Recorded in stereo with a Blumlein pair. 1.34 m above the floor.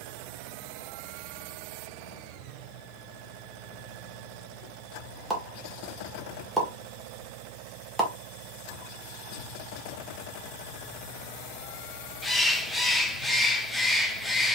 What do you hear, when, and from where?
5.3 s a pop: 5° right, 1.6 m
12.2 s a bird: 10° left, 0.6 m